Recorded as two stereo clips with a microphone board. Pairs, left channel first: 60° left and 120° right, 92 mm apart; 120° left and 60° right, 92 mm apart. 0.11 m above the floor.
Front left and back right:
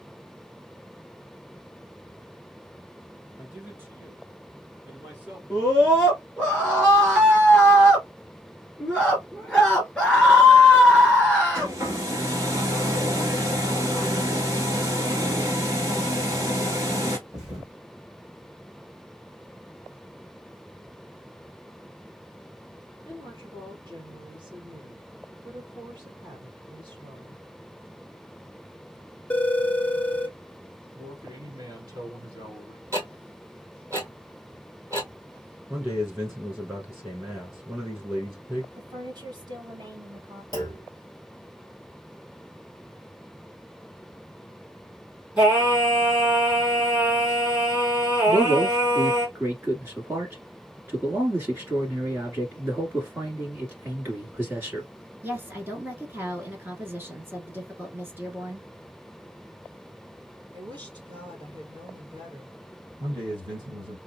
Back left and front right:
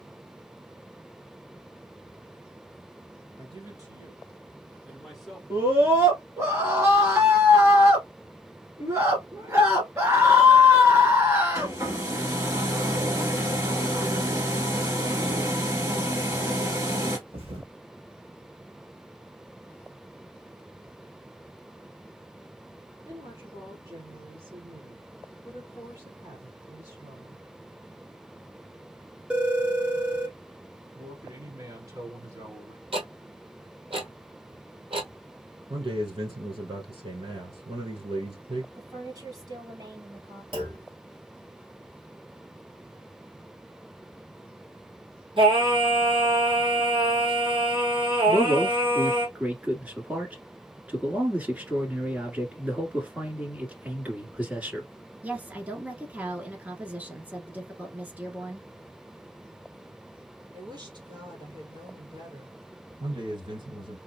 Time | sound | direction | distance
3.4 | a man speaking | 55° right | 2 m
5.5 | a scream | 35° right | 1.9 m
11.6 | a hair dryer | 90° right | 1.5 m
17.3 | a thud | 65° right | 2 m
23.1 | a woman speaking | 100° right | 2 m
29.3 | a phone ringing | 5° left | 0.7 m
30.9 | a man speaking | 100° right | 1.9 m
32.9 | ticking | 60° right | 1.3 m
35.7 | a man speaking | 55° right | 2.5 m
38.8 | a woman speaking | 95° right | 2.5 m
40.5 | a clunk | 75° right | 2 m
45.4 | singing | 45° right | 1.7 m
48.3 | a man speaking | 110° right | 1.5 m
55.2 | a woman speaking | 100° right | 1.1 m
60.5 | a woman speaking | 90° right | 3 m
63.0 | a man speaking | 85° right | 3 m